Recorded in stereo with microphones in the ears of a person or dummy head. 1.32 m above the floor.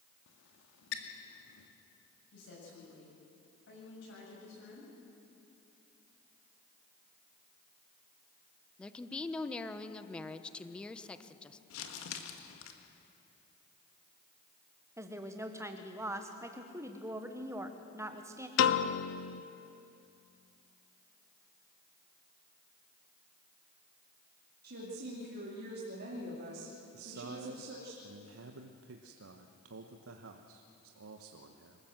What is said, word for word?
He said sweetly, "Are you in charge of this room?" There can be no narrowing of marriage to mere sex adjustment. As there was no time to be lost, I concluded to go over to New York, notwithstanding... She had seen fewer years than any of us. The size and habit of pigsty told that the house was also inhabited.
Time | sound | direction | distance
0.3 | a squeak | 65° left (ahead or behind) | 1.8 m
2.3 | a woman speaking | 70° left (ahead or behind) | 7 m
8.8 | a woman speaking | 10° left (ahead or behind) | 1.0 m
11.7 | crumpling | 85° left | 1.7 m
15.0 | a woman speaking | 20° right (ahead or behind) | 1.0 m
18.6 | a piano | 65° left (ahead or behind) | 0.7 m
24.6 | a woman speaking | 60° right (ahead or behind) | 2.5 m
26.9 | a man speaking | 80° right | 1.0 m